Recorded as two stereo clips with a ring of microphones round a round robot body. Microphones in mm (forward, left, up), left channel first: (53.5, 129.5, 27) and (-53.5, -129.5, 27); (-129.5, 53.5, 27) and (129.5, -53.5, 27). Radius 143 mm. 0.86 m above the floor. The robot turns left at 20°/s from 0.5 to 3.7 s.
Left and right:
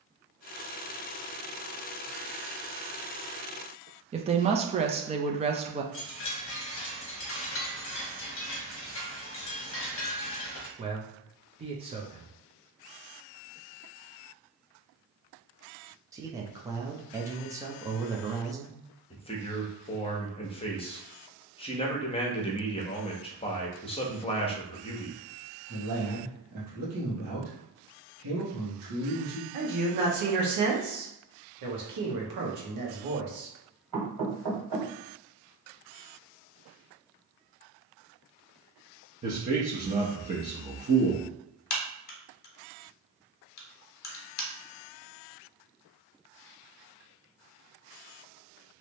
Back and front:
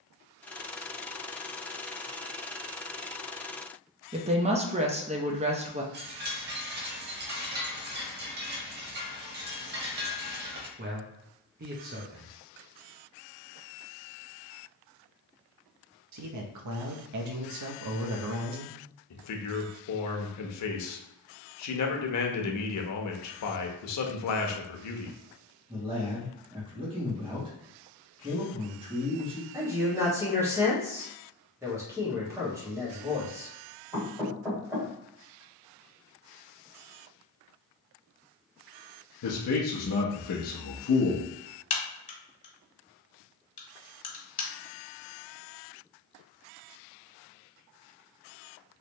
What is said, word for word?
If they must rest, they would rest well. Well, be it so then. See that cloud edging itself over the horizon? Figure, form, and face. She never demanded immediate homage by the sudden flash of her beauty. The lad, after looking about, came upon a tree which he... And you've not seen her since? There was keen reproach in Ned's voice. His face is not the face of a fool.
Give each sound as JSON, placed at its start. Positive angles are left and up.
{"t": 4.1, "sound": "a woman speaking", "azimuth_deg": -65, "distance_m": 0.6}
{"t": 5.9, "sound": "a chime", "azimuth_deg": 30, "distance_m": 1.0}
{"t": 10.8, "sound": "a man speaking", "azimuth_deg": -55, "distance_m": 0.7}
{"t": 16.1, "sound": "a man speaking", "azimuth_deg": -35, "distance_m": 0.6}
{"t": 19.1, "sound": "a man speaking", "azimuth_deg": 135, "distance_m": 0.8}
{"t": 25.7, "sound": "a man speaking", "azimuth_deg": -90, "distance_m": 1.7}
{"t": 29.5, "sound": "a man speaking", "azimuth_deg": -100, "distance_m": 1.4}
{"t": 33.9, "sound": "knocking", "azimuth_deg": -105, "distance_m": 1.9}
{"t": 39.2, "sound": "a man speaking", "azimuth_deg": -175, "distance_m": 0.8}
{"t": 41.7, "sound": "a crack", "azimuth_deg": 110, "distance_m": 0.9}